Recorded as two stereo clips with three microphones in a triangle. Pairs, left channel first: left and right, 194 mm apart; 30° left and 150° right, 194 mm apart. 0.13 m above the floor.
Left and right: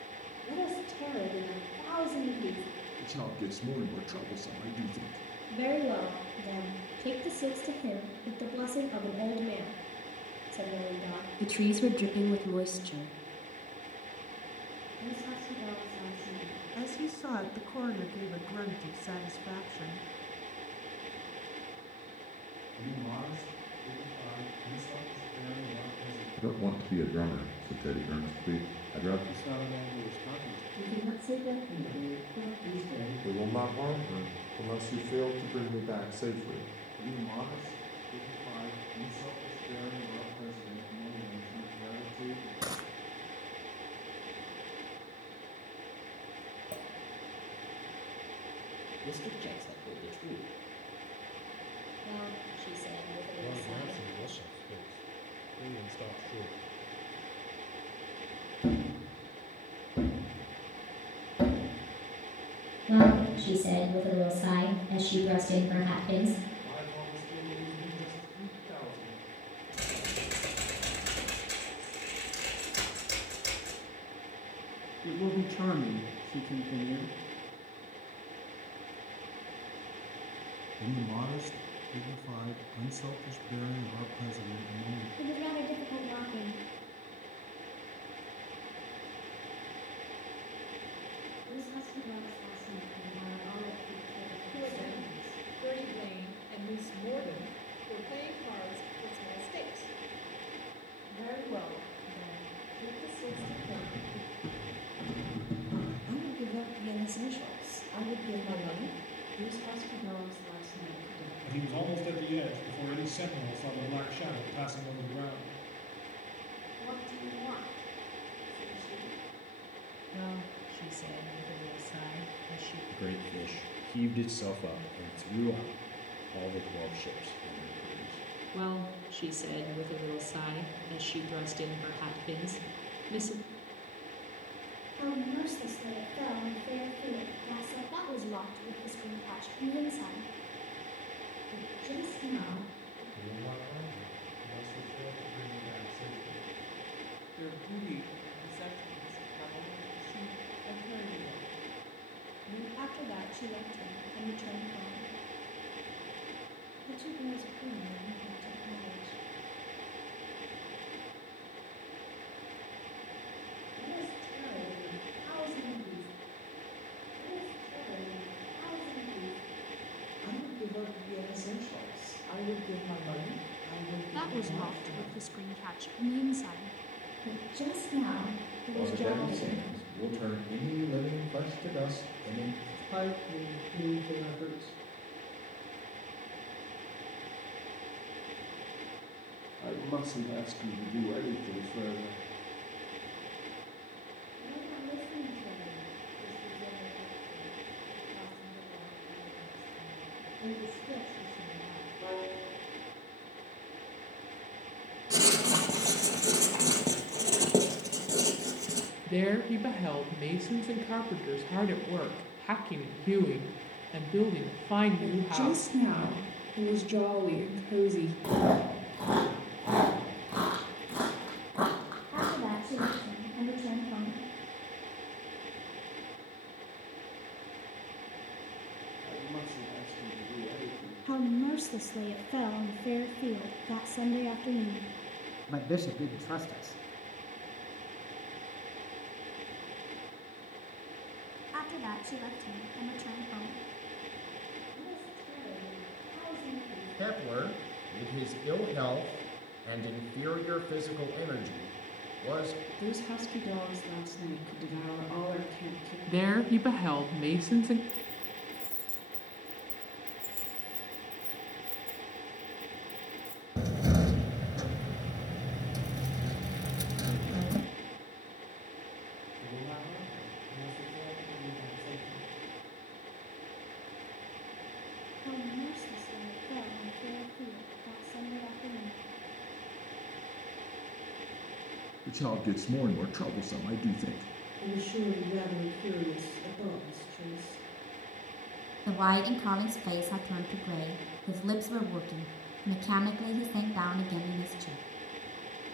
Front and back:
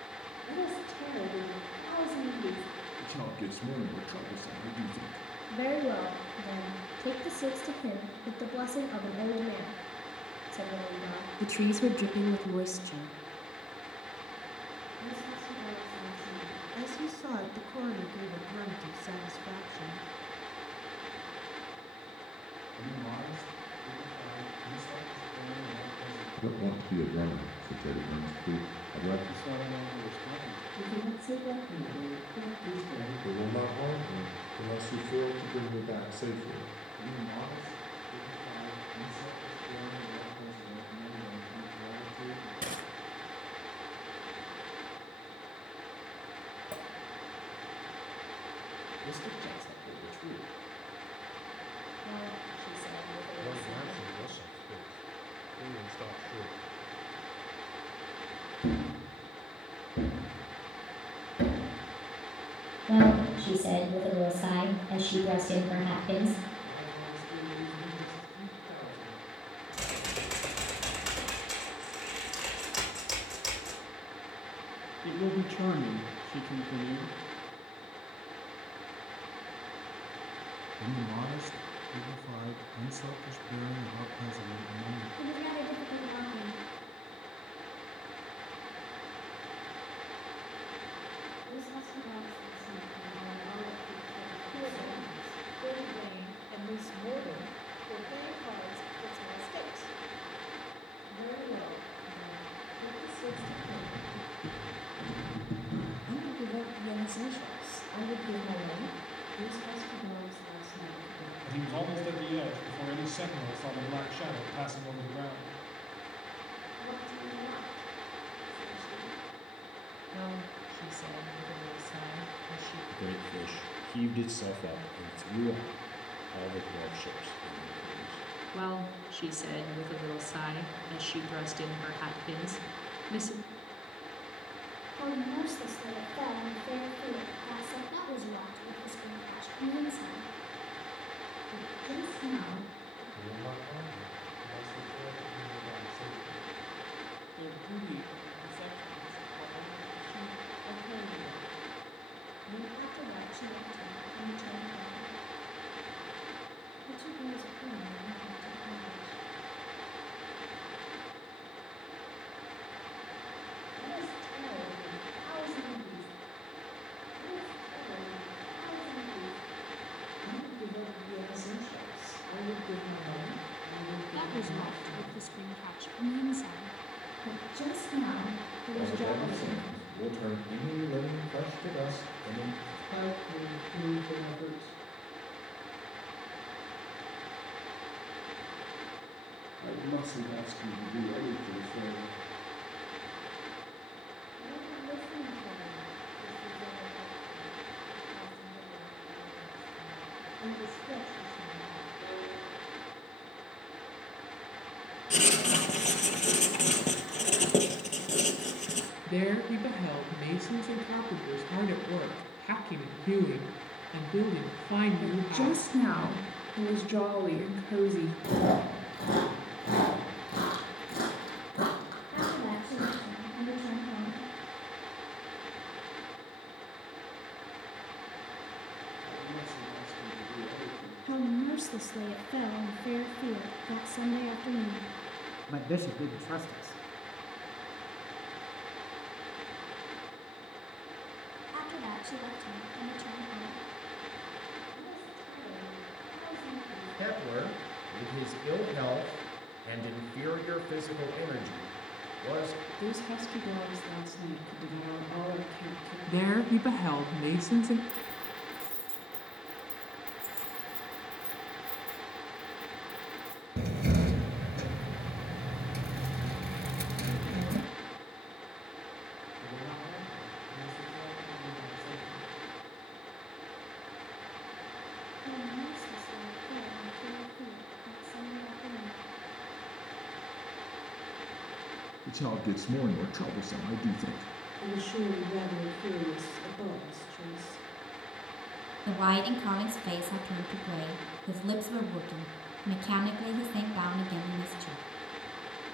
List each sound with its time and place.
0.5 s a woman speaking: 50° left, 5 m
3.0 s a man speaking: 40° right, 1.8 m
5.5 s a woman speaking: 40° right, 2.5 m
11.4 s a woman speaking: 80° left, 1.3 m
14.9 s a woman speaking: 15° right, 7.5 m
16.8 s a woman speaking: 155° left, 1.4 m
22.8 s a man speaking: 40° right, 7 m
26.4 s a man speaking: 15° left, 1.6 m
29.3 s a man speaking: 85° left, 3 m
30.8 s a woman speaking: 30° right, 9 m
33.2 s a man speaking: 15° right, 3.5 m
37.0 s a man speaking: 5° right, 6 m
42.6 s crushing: 150° right, 0.9 m
46.7 s a clink: 90° right, 1.6 m
49.0 s a man speaking: 45° left, 3 m
52.0 s a woman speaking: 35° right, 3 m
53.4 s a man speaking: 125° left, 1.5 m
58.6 s a thud: 25° left, 4.5 m
62.9 s a woman speaking: 70° right, 4 m
66.6 s a man speaking: 40° left, 5.5 m
69.7 s typing on a keyboard: 60° right, 4 m
75.0 s a man speaking: 40° left, 1.6 m
80.8 s a man speaking: 120° right, 1.3 m
85.2 s a woman speaking: 55° left, 3 m
91.4 s a woman speaking: 55° right, 7 m
94.5 s a woman speaking: 100° left, 2.5 m
101.1 s a woman speaking: 10° left, 6 m
103.3 s cutlery clinking: 25° left, 4.5 m
106.1 s a woman speaking: 35° right, 3 m
109.2 s a woman speaking: 25° right, 5.5 m
111.4 s a man speaking: 115° left, 3 m
116.8 s a woman speaking: 40° left, 6.5 m
120.1 s a woman speaking: 85° right, 1.9 m
122.9 s a man speaking: 70° left, 2 m
128.5 s a woman speaking: 65° right, 1.7 m
135.0 s a woman speaking: 60° right, 4.5 m
137.9 s a woman speaking: 40° left, 4.5 m
141.5 s a woman speaking: 70° right, 2.0 m
143.2 s a man speaking: 65° right, 5 m
147.4 s a woman speaking: 85° left, 3 m
152.8 s a woman speaking: 45° left, 3 m
156.8 s a woman speaking: 30° right, 4 m
163.8 s a woman speaking: 60° right, 7 m
167.2 s a woman speaking: 55° right, 5 m
170.2 s a woman speaking: 50° left, 4.5 m
174.1 s a woman speaking: 5° left, 1.2 m
177.2 s a woman speaking: 30° right, 4.5 m
178.7 s a man speaking: 25° right, 5 m
182.9 s a woman speaking: 25° right, 4.5 m
189.6 s a man speaking: 25° left, 4 m
194.4 s a woman speaking: 40° right, 8 m
200.4 s a man speaking: 70° right, 9.5 m
202.0 s a violin: 15° left, 1.6 m
205.1 s writing: 20° right, 1.5 m
209.1 s a woman speaking: 5° left, 2 m
215.0 s a woman speaking: 50° right, 2 m
218.2 s chewing: 10° right, 4.5 m
222.1 s a woman speaking: 15° right, 3.5 m
229.0 s a man speaking: 10° right, 5 m
231.1 s a woman speaking: 55° left, 1.5 m
235.5 s a man speaking: 75° left, 1.1 m
241.5 s a woman speaking: 155° right, 1.5 m
244.7 s a woman speaking: 25° right, 8 m
247.0 s a man speaking: 125° right, 1.5 m
252.7 s a woman speaking: 70° left, 2.5 m
256.1 s a woman speaking: 15° right, 1.1 m
257.9 s keys jangling: 80° left, 2.5 m
263.6 s a cupboard door: 155° right, 0.9 m
269.4 s a man speaking: 45° right, 4 m
275.2 s a woman speaking: 65° left, 3.5 m
282.1 s a man speaking: 50° left, 1.0 m
284.6 s a woman speaking: 60° right, 3.5 m
288.9 s a woman speaking: 135° right, 1.5 m